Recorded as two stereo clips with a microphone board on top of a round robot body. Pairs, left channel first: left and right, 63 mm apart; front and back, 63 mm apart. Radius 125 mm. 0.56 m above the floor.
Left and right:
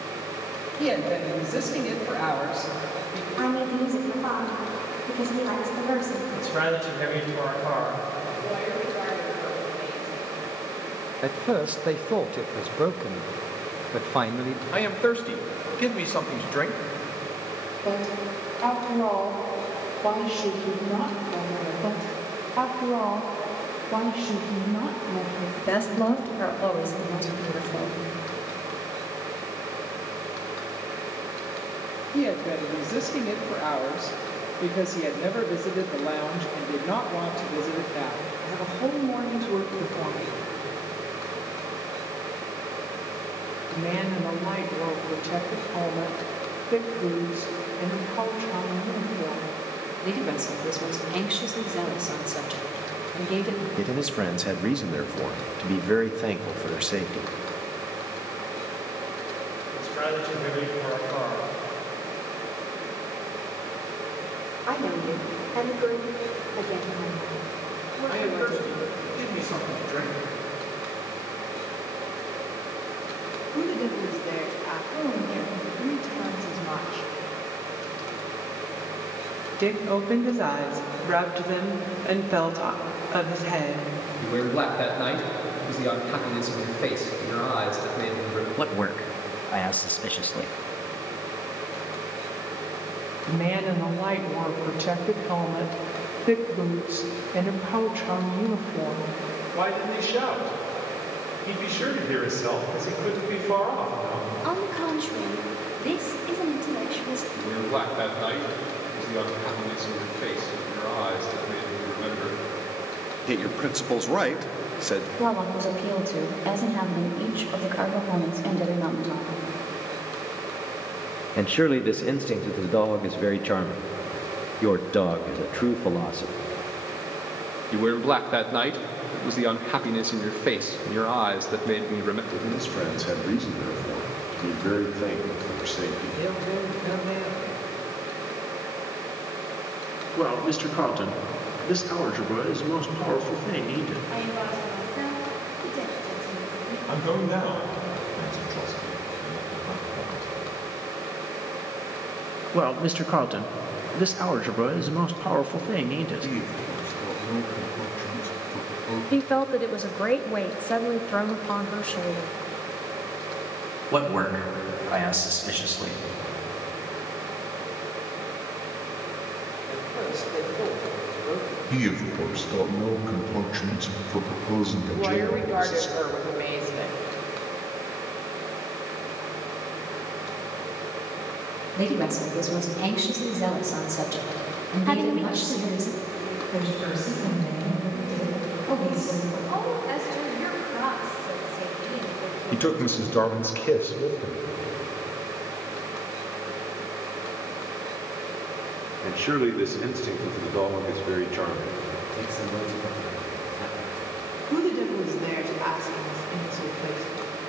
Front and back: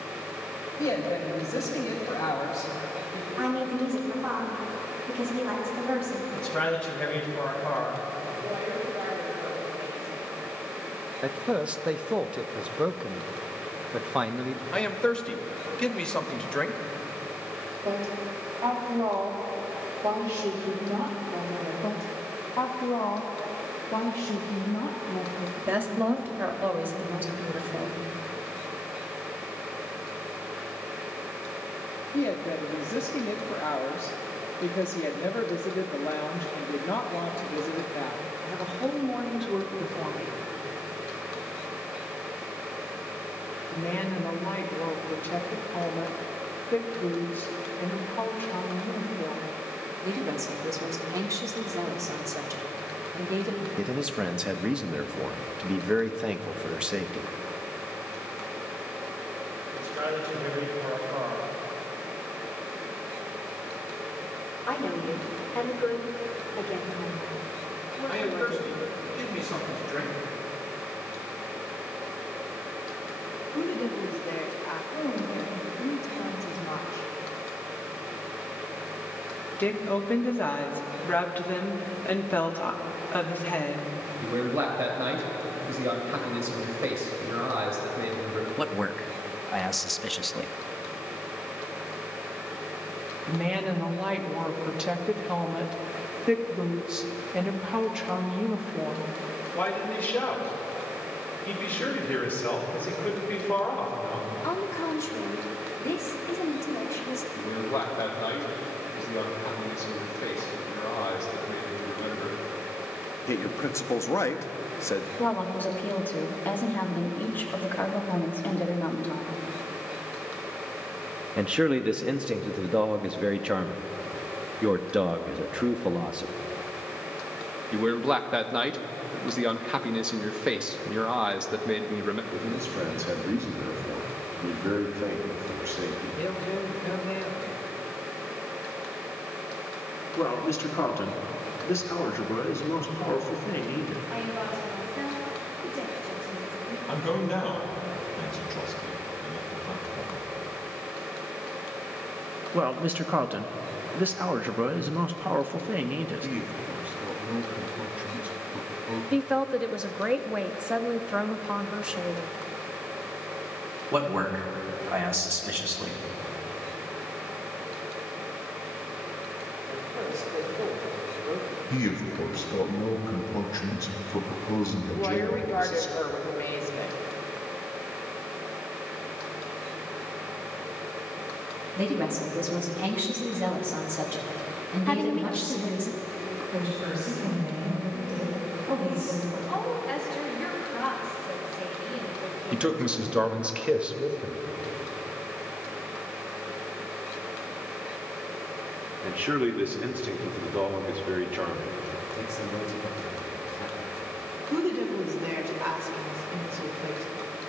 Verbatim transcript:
He had been resisting it for hours. He... I need to use it for Bob, because he likes the verses. Let's try that too heavy into our car. Why are the tires broken, please? At first, they thought it was broken, but finally... I am thirsty. Give me something to drink. But, after all, why should he not let her? But, after all, why should he not let her? Best loved are always the most beautiful. He had been resisting it for hours because he had never visited the lounge and did not want to visit it now. I have a whole morning's work before me. The man in the light wore a protective helmet, thick boots, and a Poltron uniform. Lieberman Sanders was anxiously zealous on the subject, and gave it... It and his friends had reason, therefore, to be very thankful for their safety. Let's try the two heavy for our car. I know you, and the good again come home. Work I am thirsty. Give me something to drink. Who the devil is there to ask oh, and give him three times as much? Dick opened his eyes, rubbed them, and felt of his head. You were wearing black that night? It was the unhappiness in your face and your eyes that made me rip. What work? I asked suspiciously. The man in the light wore a protective helmet, thick boots, and a Poltron uniform. Why didn't he shout? He'd be sure to hear himself, as he couldn't be far off now. On the contrary, this is an intellectual... You were black that night. It was the unhappiness in your face and your eyes that made me remember. Get your principles right, said... Warlock was appealed to, as inhabiting each of the cardinal moments ended in mountaintop. And surely this instinct of the dog is very charming. Your dog is a true philosopher. You were in black that night. It was the unhappiness in your face and your eyes that made me remember. And his friends had reason, therefore, to be very thankful for their safety. Well, Mister Carlton, this algebra is the most powerful thing he did. I advise for myself, the death gentleman. I'm going now, answered Trotsky. Well, Mister Carlton, this algebra is the most powerful thing, ain't it? He felt that it was a great weight suddenly thrown upon her shoulder. What work? I asked suspiciously. He, of course, got no compunctions for proposing a Royer regarded her with amazement. Lady Russell was anxiously zealous on the subject, and gave it much reason. There's verses in the name of the day. Oh, he's so... Oh, Esther, you're cross, said Sadie. And he took Missus Darling's kiss with him. And surely this instinct of the dog is very charming. Take some words of the Who the devil is there to ask him in so place?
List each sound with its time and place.
0.8 s a woman speaking: 15° right, 4 m
3.4 s a woman speaking: 130° right, 3.5 m
6.3 s a man speaking: 75° right, 3 m
8.3 s a woman speaking: 175° right, 6 m
11.2 s a man speaking: 130° right, 0.6 m
14.7 s a man speaking: 60° left, 1.2 m
17.8 s a woman speaking: 170° right, 3.5 m
21.8 s a woman speaking: 20° right, 1.1 m
25.6 s a woman speaking: 135° left, 1.4 m
32.1 s a woman speaking: 20° left, 0.9 m
38.4 s a woman speaking: 100° right, 1.7 m
43.7 s a woman speaking: 45° right, 1.8 m
50.0 s a woman speaking: 160° right, 1.4 m
53.8 s a man speaking: 135° right, 0.8 m
59.7 s a man speaking: 170° left, 3 m
64.7 s a woman speaking: 60° right, 1.7 m
68.1 s a man speaking: 95° right, 6 m
73.5 s a woman speaking: 30° left, 1.1 m
74.9 s a woman speaking: 10° right, 4 m
79.6 s a woman speaking: 50° right, 1.4 m
84.2 s a man speaking: 160° left, 2 m
88.6 s a man speaking: 85° left, 0.6 m
93.3 s a woman speaking: 115° right, 1.4 m
99.5 s a man speaking: 60° right, 4 m
104.4 s a woman speaking: 20° right, 2 m
107.3 s a man speaking: 30° right, 2.5 m
113.3 s a man speaking: 10° right, 0.8 m
115.2 s a woman speaking: 45° right, 1.8 m
121.4 s a man speaking: 130° left, 0.7 m
127.7 s a man speaking: 120° right, 1.0 m
132.3 s a man speaking: 175° left, 1.4 m
136.2 s a man speaking: 55° right, 2.5 m
140.2 s a man speaking: 15° left, 2 m
144.1 s a woman speaking: 125° right, 1.9 m
146.9 s a man speaking: 80° right, 4 m
152.5 s a man speaking: 145° right, 0.7 m
156.2 s a man speaking: 125° left, 1.5 m
159.1 s a woman speaking: 130° left, 0.8 m
163.9 s a man speaking: 140° right, 2 m
169.7 s a man speaking: 175° left, 2.5 m
171.7 s a man speaking: 5° left, 3 m
174.9 s a woman speaking: 40° right, 1.6 m
181.8 s a woman speaking: 130° right, 3.5 m
184.9 s a woman speaking: 50° right, 1.0 m
186.5 s a woman speaking: 170° right, 4 m
189.5 s a woman speaking: 75° right, 3 m
192.5 s a man speaking: 120° left, 1.1 m
199.0 s a man speaking: 125° right, 1.4 m
202.1 s a man speaking: 30° right, 1.9 m
204.5 s a woman speaking: 135° right, 2 m